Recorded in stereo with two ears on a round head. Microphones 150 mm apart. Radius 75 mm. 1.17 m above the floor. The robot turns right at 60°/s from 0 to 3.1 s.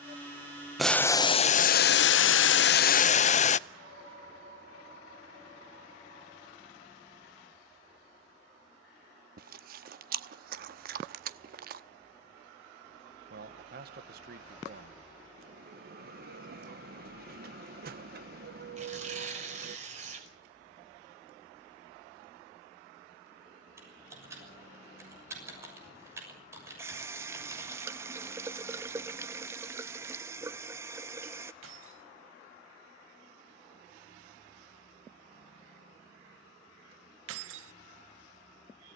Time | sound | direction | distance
0.8 | boiling | straight ahead | 0.5 m
3.7 | a whoosh | 60° right (ahead or behind) | 7 m
9.4 | chewing | 55° right (ahead or behind) | 0.9 m
13.3 | a man speaking | 55° right (ahead or behind) | 1.3 m
15.4 | a bell | 55° right (ahead or behind) | 1.2 m
18.8 | tearing paper | 40° right (ahead or behind) | 5 m
23.8 | typing on a keyboard | 15° right (ahead or behind) | 6.5 m
26.8 | a running tap | 15° right (ahead or behind) | 0.9 m
31.6 | keys jangling | 85° right | 4 m
37.3 | keys jangling | 80° right | 0.6 m